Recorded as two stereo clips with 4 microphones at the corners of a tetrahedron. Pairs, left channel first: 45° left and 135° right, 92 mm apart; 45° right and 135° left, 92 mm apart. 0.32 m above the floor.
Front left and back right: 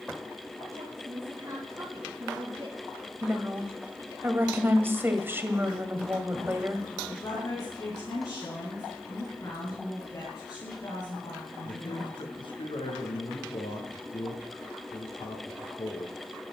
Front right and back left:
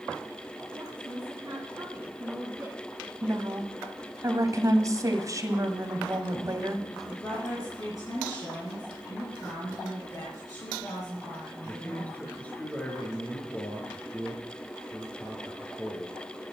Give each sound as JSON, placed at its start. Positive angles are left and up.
{"t": 0.7, "sound": "a woman speaking", "azimuth_deg": -175, "distance_m": 3.0}
{"t": 3.2, "sound": "a woman speaking", "azimuth_deg": 170, "distance_m": 1.6}
{"t": 6.9, "sound": "a woman speaking", "azimuth_deg": 5, "distance_m": 5.0}
{"t": 11.6, "sound": "a man speaking", "azimuth_deg": 30, "distance_m": 4.0}